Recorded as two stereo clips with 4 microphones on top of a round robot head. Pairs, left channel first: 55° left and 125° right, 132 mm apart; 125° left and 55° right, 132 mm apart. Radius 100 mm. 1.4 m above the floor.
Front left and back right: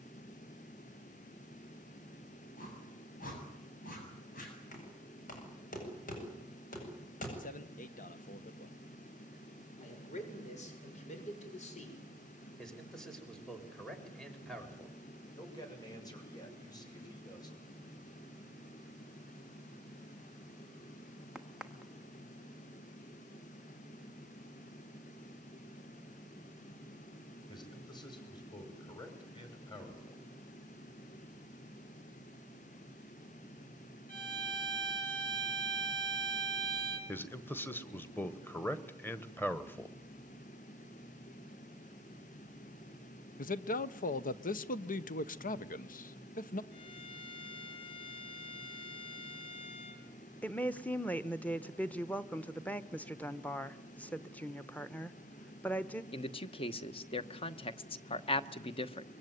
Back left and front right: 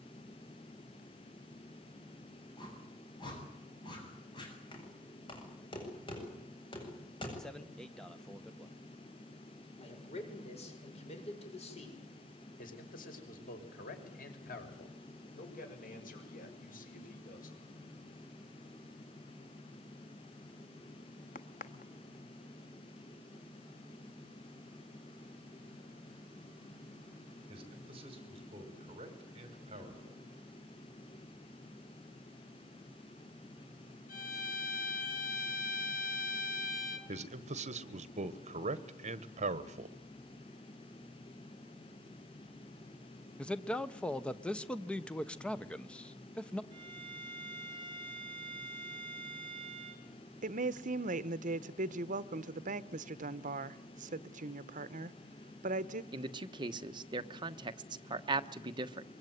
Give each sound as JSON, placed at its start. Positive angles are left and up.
{"t": 2.6, "sound": "a whoosh", "azimuth_deg": 70, "distance_m": 8.0}
{"t": 4.7, "sound": "knocking", "azimuth_deg": 75, "distance_m": 8.0}
{"t": 7.4, "sound": "a man speaking", "azimuth_deg": 40, "distance_m": 1.8}
{"t": 9.8, "sound": "a man speaking", "azimuth_deg": 85, "distance_m": 6.5}
{"t": 12.6, "sound": "a man speaking", "azimuth_deg": 140, "distance_m": 5.5}
{"t": 15.3, "sound": "a man speaking", "azimuth_deg": 115, "distance_m": 7.5}
{"t": 21.4, "sound": "a crack", "azimuth_deg": 150, "distance_m": 1.1}
{"t": 27.5, "sound": "a man speaking", "azimuth_deg": -5, "distance_m": 5.5}
{"t": 34.1, "sound": "a violin", "azimuth_deg": 130, "distance_m": 6.5}
{"t": 37.1, "sound": "a man speaking", "azimuth_deg": -20, "distance_m": 1.6}
{"t": 43.4, "sound": "a man speaking", "azimuth_deg": 45, "distance_m": 1.0}
{"t": 46.7, "sound": "a violin", "azimuth_deg": 5, "distance_m": 3.0}
{"t": 50.4, "sound": "a woman speaking", "azimuth_deg": -25, "distance_m": 1.0}
{"t": 56.1, "sound": "a man speaking", "azimuth_deg": 5, "distance_m": 1.1}